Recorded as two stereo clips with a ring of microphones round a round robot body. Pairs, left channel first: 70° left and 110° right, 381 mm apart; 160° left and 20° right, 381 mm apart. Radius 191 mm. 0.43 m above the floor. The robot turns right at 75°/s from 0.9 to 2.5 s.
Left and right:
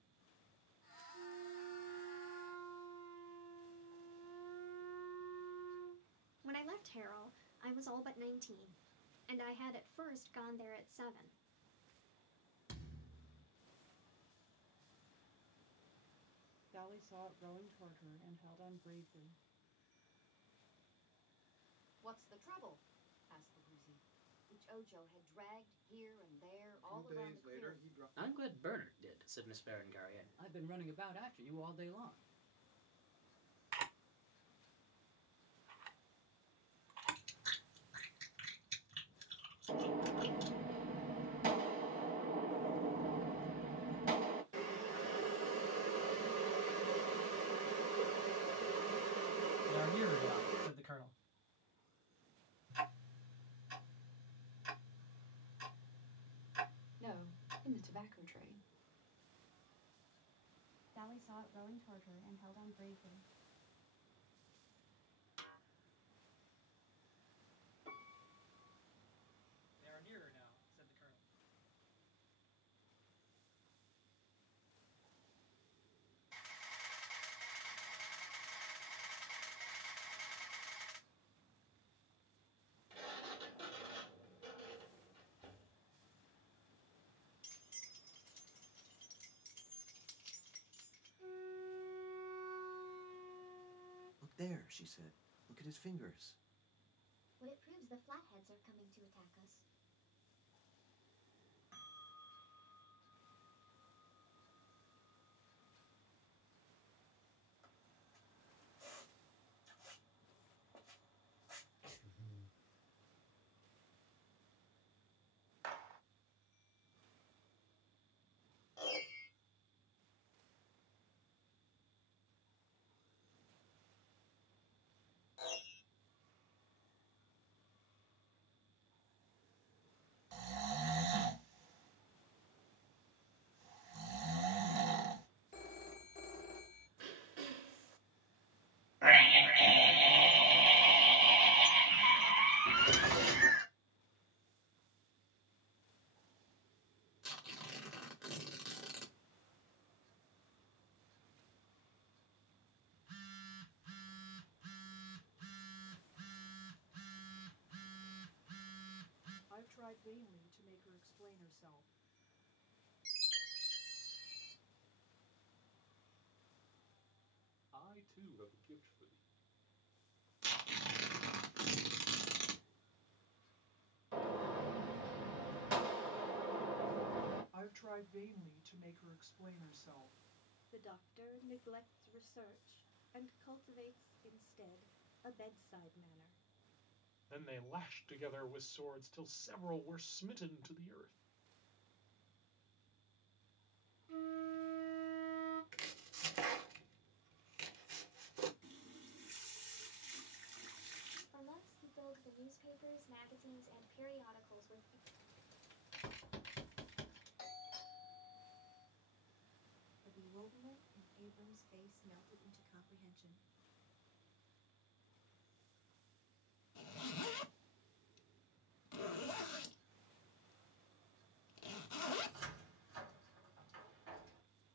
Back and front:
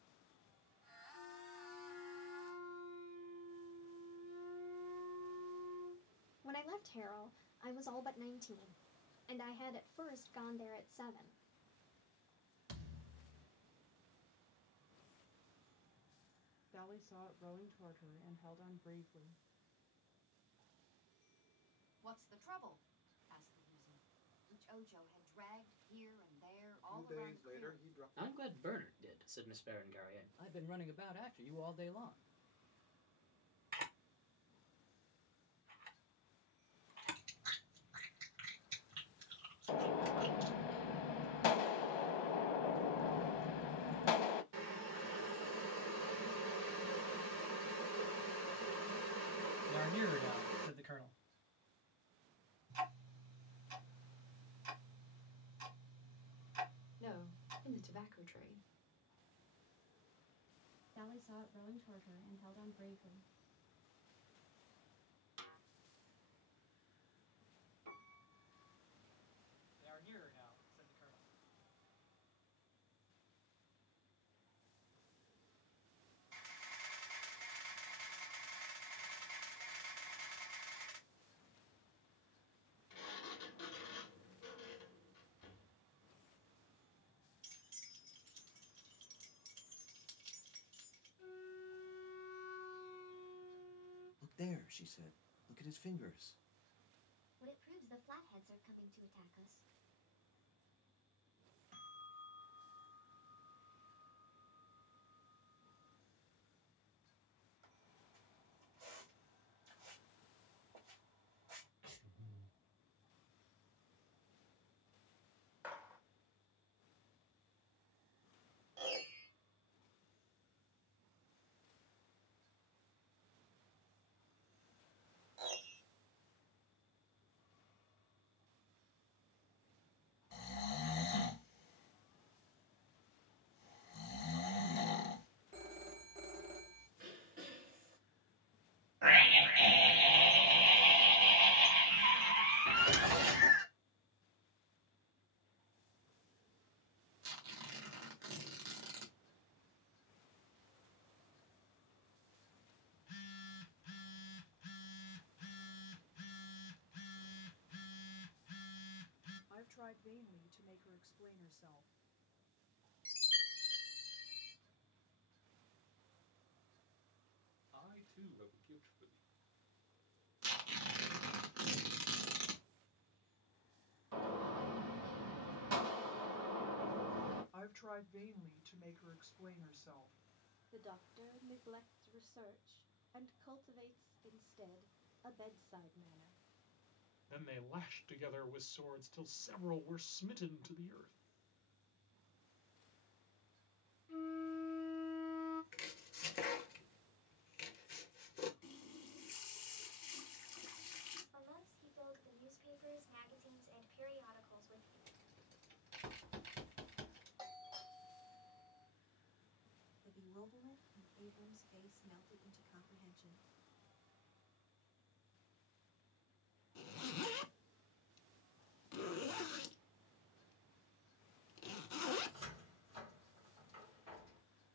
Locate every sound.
1.1 s a flute: 175° right, 1.0 m; by 6.1 s 75° right, 1.0 m
6.4 s a woman speaking: 130° right, 0.8 m
12.7 s a thud: 30° right, 1.5 m
16.7 s a woman speaking: 130° right, 0.8 m
22.0 s a woman speaking: 25° right, 1.4 m
26.8 s a man speaking: 125° right, 1.1 m
28.2 s a man speaking: 80° right, 0.9 m
30.4 s a man speaking: 160° right, 0.7 m
33.7 s a camera shutter: 90° right, 0.9 m
37.0 s chewing: 40° right, 2 m
39.7 s a gunshot: straight behind, 0.6 m
44.5 s boiling: 45° right, 2 m
49.7 s a man speaking: 30° right, 2 m
52.7 s ticking: 55° right, 2.5 m
57.0 s a woman speaking: 170° right, 1.6 m
60.9 s a woman speaking: 30° right, 2 m
65.4 s a snare drum: 55° right, 1.3 m
67.8 s a piano: 10° right, 1.9 m
69.8 s a man speaking: 95° left, 1.6 m
76.3 s a camera shutter: 25° right, 1.8 m
82.9 s a sliding door: 175° left, 1.3 m
87.4 s keys jangling: 25° right, 2.0 m
91.2 s a flute: 175° left, 1.0 m
94.2 s a man speaking: 160° left, 0.8 m
97.4 s a woman speaking: 30° right, 1.7 m
101.7 s a bell: 40° right, 1.1 m
107.6 s a squeak: 20° right, 1.7 m
111.8 s breathing: 5° right, 2 m
115.6 s a gunshot: 110° right, 0.6 m
118.8 s a piano: 15° right, 1.2 m
125.4 s a piano: 15° left, 0.7 m
130.3 s snoring: 135° right, 0.8 m
135.5 s a phone ringing: 25° left, 0.7 m
137.0 s throat clearing: 90° right, 0.7 m
139.0 s a scream: 60° right, 2 m
142.7 s a drawer: 45° right, 1.7 m
147.2 s tearing paper: 25° right, 1.1 m
152.9 s a phone buzzing: 165° right, 1.3 m
159.5 s a woman speaking: 150° left, 0.7 m
163.1 s a chime: 105° right, 1.5 m
167.7 s a man speaking: 40° right, 0.9 m
170.4 s tearing paper: 60° right, 0.9 m
174.1 s a gunshot: 60° right, 2 m
177.5 s a woman speaking: 120° right, 1.3 m
180.7 s a woman speaking: 40° left, 0.7 m
187.3 s a man speaking: 155° left, 1.1 m
194.1 s a flute: 140° right, 0.7 m
195.7 s chopping: 140° right, 0.8 m
198.6 s a running tap: 175° right, 1.5 m
201.3 s a woman speaking: 5° right, 1.6 m
205.1 s a rattle: 15° right, 2 m
207.4 s a doorbell: 40° left, 1.4 m
210.0 s a woman speaking: 170° right, 1.7 m
216.8 s a zipper: 110° left, 0.7 m
222.2 s a cupboard door: 85° right, 1.5 m